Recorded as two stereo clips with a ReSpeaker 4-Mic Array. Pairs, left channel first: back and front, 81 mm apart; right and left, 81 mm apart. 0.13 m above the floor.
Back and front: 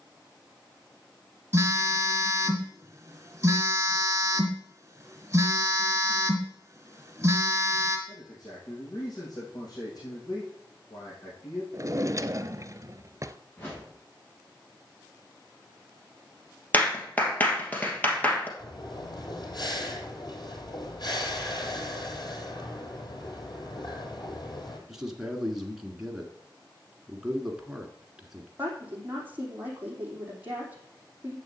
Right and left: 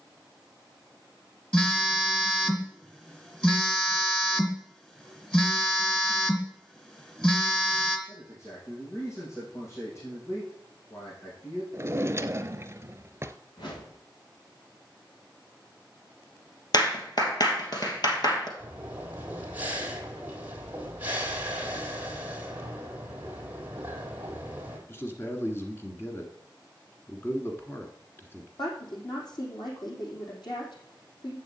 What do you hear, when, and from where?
1.5 s a phone buzzing: 20° right, 1.8 m
8.1 s a man speaking: 145° right, 5.5 m
11.7 s a drawer: 40° left, 0.7 m
13.6 s a whoosh: 115° right, 5 m
16.7 s a clap: 115° right, 2.5 m
18.6 s breathing: 155° left, 2.5 m
24.9 s a man speaking: 75° right, 1.8 m
28.6 s a woman speaking: 70° right, 4.5 m